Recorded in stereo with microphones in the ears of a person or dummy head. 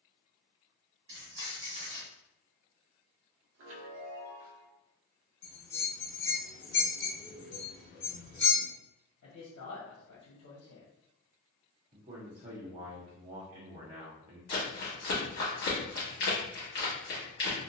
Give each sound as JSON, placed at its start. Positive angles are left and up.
{"t": 1.1, "sound": "keys jangling", "side_deg": -50, "distance_m": 1.3}
{"t": 3.6, "sound": "a chime", "side_deg": -65, "distance_m": 0.8}
{"t": 5.4, "sound": "a bell", "side_deg": 55, "distance_m": 1.4}
{"t": 9.2, "sound": "a man speaking", "side_deg": 70, "distance_m": 1.2}
{"t": 11.9, "sound": "a man speaking", "side_deg": -30, "distance_m": 0.6}
{"t": 14.5, "sound": "crumpling", "side_deg": 55, "distance_m": 1.4}